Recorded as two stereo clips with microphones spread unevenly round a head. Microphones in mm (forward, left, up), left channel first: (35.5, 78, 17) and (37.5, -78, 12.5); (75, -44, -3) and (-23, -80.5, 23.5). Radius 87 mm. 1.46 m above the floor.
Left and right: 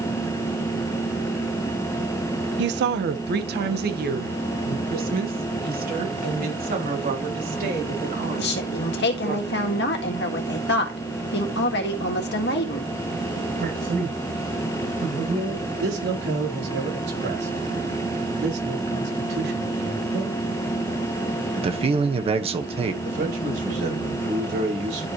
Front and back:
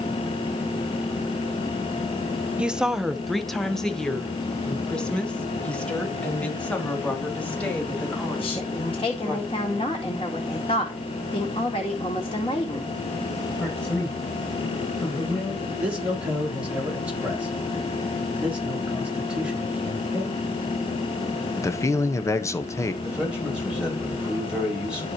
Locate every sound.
2.6 s a woman speaking: 80° right, 0.6 m; by 9.4 s 55° right, 4 m
8.4 s a woman speaking: 85° left, 1.7 m
13.6 s a man speaking: 60° right, 6.5 m
15.8 s a man speaking: 80° right, 3.5 m
21.6 s a man speaking: 35° right, 1.2 m
23.0 s a man speaking: 80° right, 7.5 m